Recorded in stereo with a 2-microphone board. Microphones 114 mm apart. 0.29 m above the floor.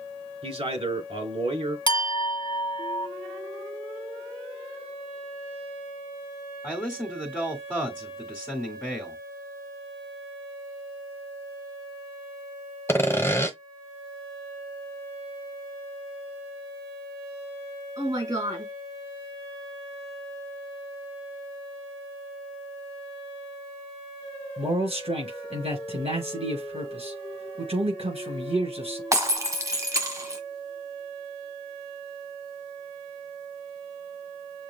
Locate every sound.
0.4 s a man speaking: 50° right (ahead or behind), 3.5 m
1.9 s a clink: 40° left (ahead or behind), 1.0 m
6.6 s a man speaking: 10° left (ahead or behind), 1.7 m
12.9 s sawing: 20° left (ahead or behind), 1.1 m
18.0 s a woman speaking: 35° right (ahead or behind), 3 m
24.6 s a man speaking: 60° right (ahead or behind), 4.5 m
29.1 s breaking glass: 25° right (ahead or behind), 1.5 m